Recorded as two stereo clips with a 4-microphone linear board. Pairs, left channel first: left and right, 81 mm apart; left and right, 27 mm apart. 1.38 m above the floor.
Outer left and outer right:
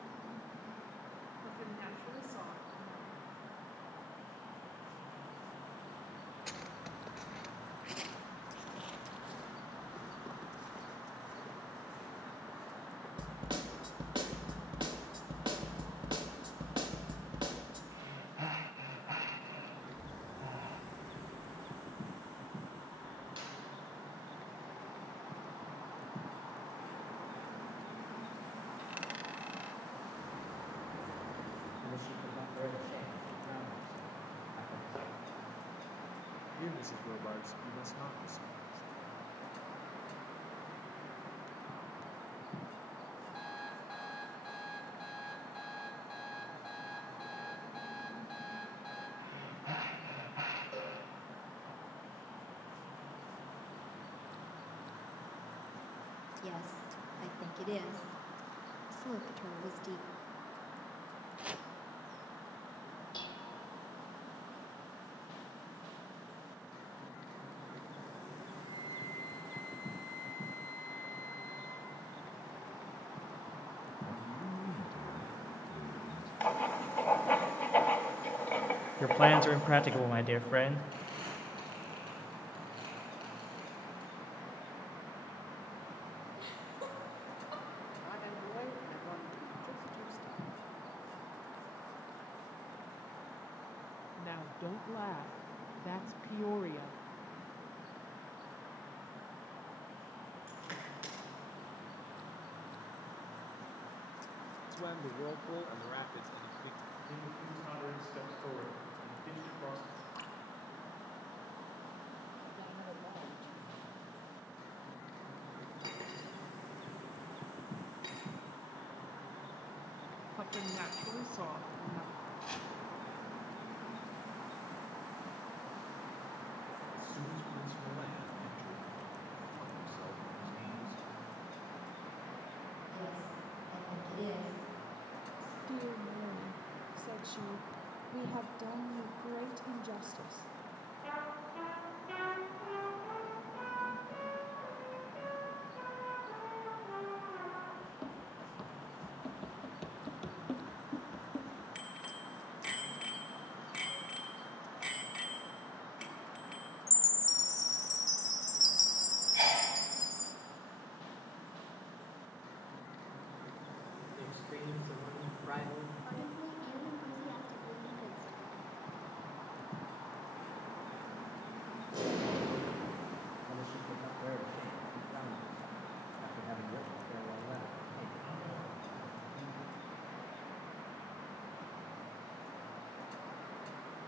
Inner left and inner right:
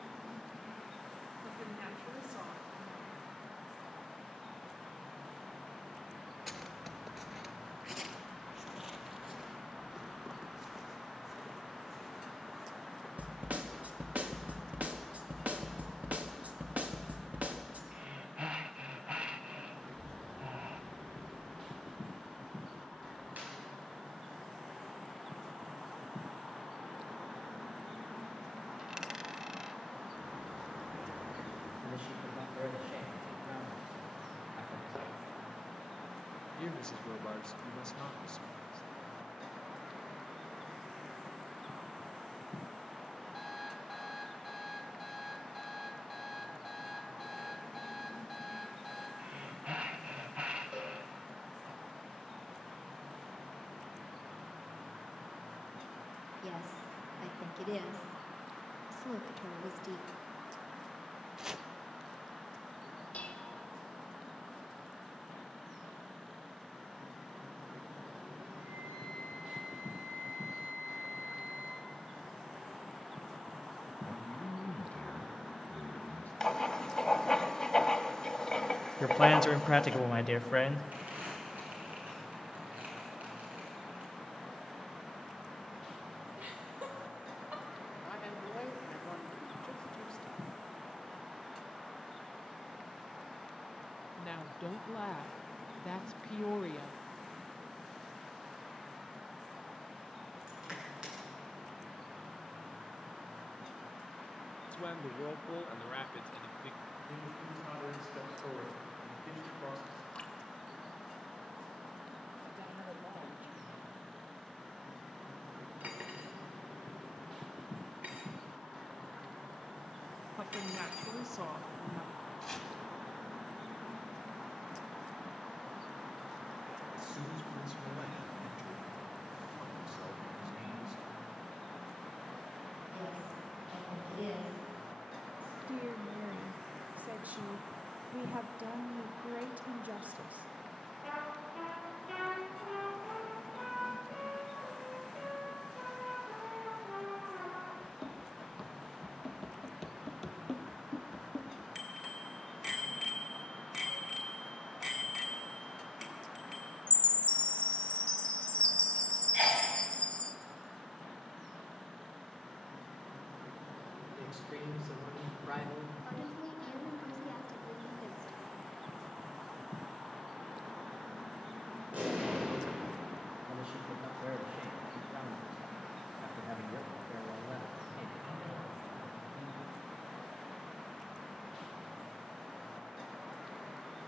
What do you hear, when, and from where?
1.4 s a woman speaking: 30° right (ahead or behind), 2.5 m
6.5 s footsteps: centre (ahead or behind), 1.5 m; by 13.1 s 15° right (ahead or behind), 6.5 m
13.2 s a snare drum: 75° right (ahead or behind), 1.8 m
17.9 s breathing: 45° right (ahead or behind), 0.9 m
19.8 s a child speaking: centre (ahead or behind), 3 m
23.4 s a clap: 85° right, 6.5 m
28.8 s a dropped coin: 20° right (ahead or behind), 0.8 m
30.1 s a zipper: 65° right (ahead or behind), 4 m
31.8 s a man speaking: 45° right (ahead or behind), 3 m
34.9 s a thud: 10° right (ahead or behind), 7 m
36.6 s a man speaking: 30° left (ahead or behind), 0.9 m
43.3 s an alarm clock: 5° right (ahead or behind), 3.5 m
49.2 s breathing: 45° right (ahead or behind), 1.3 m
50.7 s a cowbell: 45° right (ahead or behind), 3 m
56.4 s a woman speaking: centre (ahead or behind), 2 m
61.4 s chopping: 15° right (ahead or behind), 0.6 m
63.1 s dishes clattering: 65° left (ahead or behind), 1.2 m
68.6 s a flute: 75° right (ahead or behind), 5.5 m
74.0 s a man speaking: 60° left (ahead or behind), 1.5 m
76.4 s writing: 20° left (ahead or behind), 1.6 m
79.0 s a man speaking: 15° left (ahead or behind), 0.7 m
80.9 s crumpling: 80° right, 6.5 m
86.4 s laughter: 75° right (ahead or behind), 4.5 m
88.0 s a woman speaking: 30° left (ahead or behind), 1.8 m
94.2 s a woman speaking: 30° left (ahead or behind), 0.6 m
100.5 s crushing: 30° right (ahead or behind), 9.5 m
104.7 s a man speaking: 50° left (ahead or behind), 0.5 m
107.0 s a man speaking: 10° right (ahead or behind), 3.5 m
110.2 s dripping: 40° left (ahead or behind), 1.7 m
112.4 s a man speaking: 75° right (ahead or behind), 2 m
115.8 s cutlery clinking: 80° right, 3 m
120.3 s a woman speaking: 15° right (ahead or behind), 1.2 m
122.4 s chopping: 10° left (ahead or behind), 2.5 m
126.9 s a man speaking: 25° right (ahead or behind), 3.5 m
132.9 s a woman speaking: 80° right, 9.5 m
135.7 s a woman speaking: 75° right (ahead or behind), 0.8 m
141.0 s a trumpet: 15° right (ahead or behind), 10 m
147.8 s running footsteps: 5° right (ahead or behind), 2.5 m; by 151.7 s 15° left (ahead or behind), 1.4 m
151.8 s a bicycle bell: 10° right (ahead or behind), 2.5 m
156.9 s a chime: 45° left (ahead or behind), 1.0 m
159.3 s a sneeze: 40° right (ahead or behind), 8.5 m
164.2 s a man speaking: 20° right (ahead or behind), 4 m
166.1 s a woman speaking: 25° left (ahead or behind), 2.5 m
171.9 s an explosion: 65° right (ahead or behind), 5.5 m
173.5 s a man speaking: 45° right (ahead or behind), 1.7 m
178.2 s a man speaking: 50° right (ahead or behind), 6.5 m